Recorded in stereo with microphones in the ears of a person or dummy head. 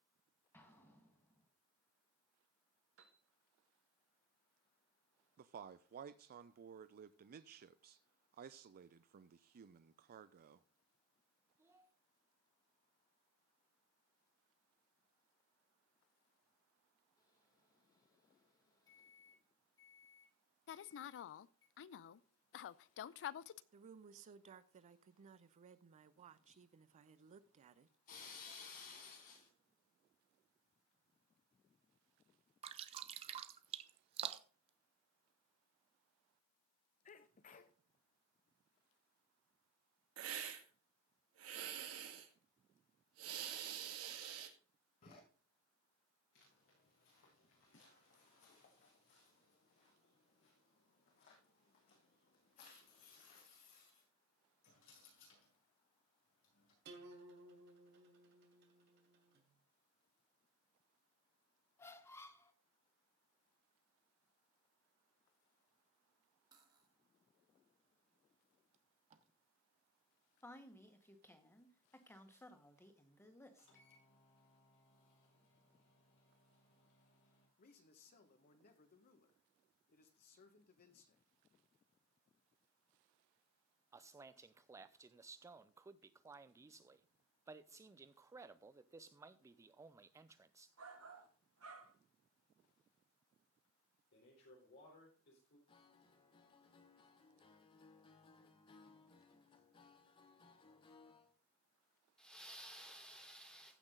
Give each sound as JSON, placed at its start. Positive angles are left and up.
{"t": 0.5, "sound": "an explosion", "side_deg": 20, "distance_m": 3.0}
{"t": 3.0, "sound": "a piano", "side_deg": -75, "distance_m": 1.5}
{"t": 5.4, "sound": "a man speaking", "side_deg": -55, "distance_m": 0.6}
{"t": 11.6, "sound": "a child speaking", "side_deg": -20, "distance_m": 1.3}
{"t": 17.2, "sound": "a microwave", "side_deg": 30, "distance_m": 3.0}
{"t": 20.7, "sound": "a woman speaking", "side_deg": 70, "distance_m": 0.5}
{"t": 23.7, "sound": "a woman speaking", "side_deg": -45, "distance_m": 0.7}
{"t": 28.1, "sound": "breaking glass", "side_deg": 55, "distance_m": 3.0}
{"t": 32.6, "sound": "dripping", "side_deg": -30, "distance_m": 1.1}
{"t": 37.0, "sound": "a sneeze", "side_deg": 35, "distance_m": 0.6}
{"t": 40.2, "sound": "a hiss", "side_deg": -80, "distance_m": 1.7}
{"t": 45.0, "sound": "a door slam", "side_deg": 50, "distance_m": 4.5}
{"t": 46.4, "sound": "footsteps", "side_deg": 75, "distance_m": 6.0}
{"t": 52.6, "sound": "tearing paper", "side_deg": 45, "distance_m": 3.5}
{"t": 54.6, "sound": "a drawer", "side_deg": 80, "distance_m": 6.5}
{"t": 56.9, "sound": "a guitar", "side_deg": -55, "distance_m": 2.5}
{"t": 61.8, "sound": "a squeak", "side_deg": 20, "distance_m": 0.7}
{"t": 66.5, "sound": "cutlery clinking", "side_deg": -20, "distance_m": 2.5}
{"t": 68.7, "sound": "tape being pulled", "side_deg": -30, "distance_m": 1.0}
{"t": 70.4, "sound": "a woman speaking", "side_deg": 10, "distance_m": 1.5}
{"t": 73.6, "sound": "a microwave", "side_deg": 75, "distance_m": 3.0}
{"t": 77.6, "sound": "a man speaking", "side_deg": 45, "distance_m": 1.6}
{"t": 83.9, "sound": "a man speaking", "side_deg": -20, "distance_m": 0.6}
{"t": 90.8, "sound": "a shout", "side_deg": -80, "distance_m": 2.0}
{"t": 94.1, "sound": "a man speaking", "side_deg": 70, "distance_m": 4.0}
{"t": 95.7, "sound": "a guitar", "side_deg": 40, "distance_m": 1.0}
{"t": 102.2, "sound": "a splash", "side_deg": 10, "distance_m": 2.5}